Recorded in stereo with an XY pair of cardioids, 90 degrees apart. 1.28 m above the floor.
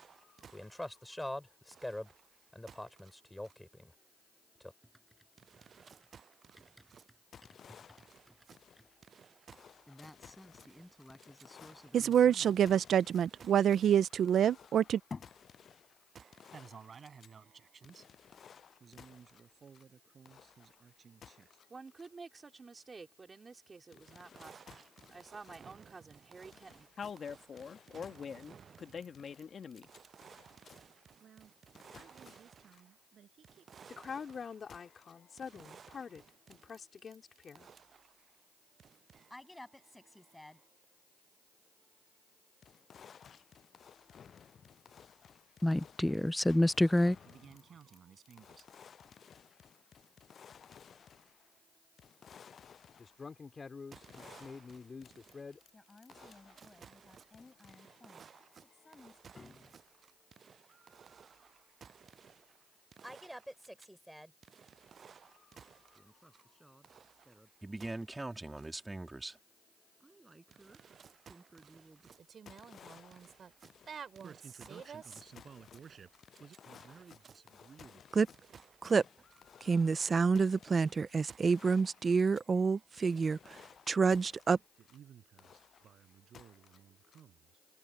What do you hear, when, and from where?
0.5 s a man speaking: 5° left
4.8 s typing on a keyboard: 10° right
9.9 s a man speaking: straight ahead
11.9 s a woman speaking: 65° right
15.1 s a thud: 30° left
16.5 s a man speaking: 45° right
18.8 s a man speaking: 50° right
21.7 s a woman speaking: 35° right
27.0 s a man speaking: 45° left
31.2 s a woman speaking: 65° right
33.9 s a woman speaking: 45° left
39.3 s a woman speaking: 5° left
45.6 s a woman speaking: 5° left
47.2 s a man speaking: 55° right
53.0 s a man speaking: 30° left
55.7 s a woman speaking: 20° left
59.4 s a piano: 30° left
63.0 s a woman speaking: 5° right
66.0 s a man speaking: 10° right
67.6 s a man speaking: 15° right
70.0 s a woman speaking: 25° right
72.2 s a woman speaking: 55° right
74.2 s a man speaking: 50° right
76.7 s a man speaking: 45° right
78.1 s a woman speaking: 40° right
84.8 s a man speaking: 65° right